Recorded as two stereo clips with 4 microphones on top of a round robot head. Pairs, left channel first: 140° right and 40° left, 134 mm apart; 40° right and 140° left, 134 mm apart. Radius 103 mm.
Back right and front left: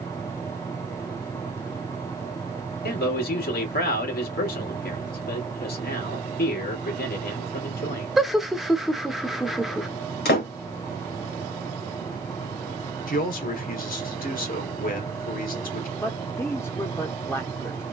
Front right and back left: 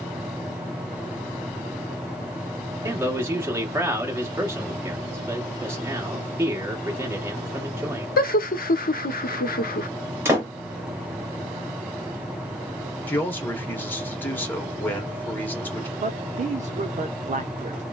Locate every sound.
2.8 s a man speaking: 145° right, 1.2 m
8.2 s laughter: 50° right, 0.7 m
10.2 s a door slam: 145° right, 1.1 m
13.1 s a man speaking: 115° right, 1.0 m
16.0 s a man speaking: 150° left, 0.7 m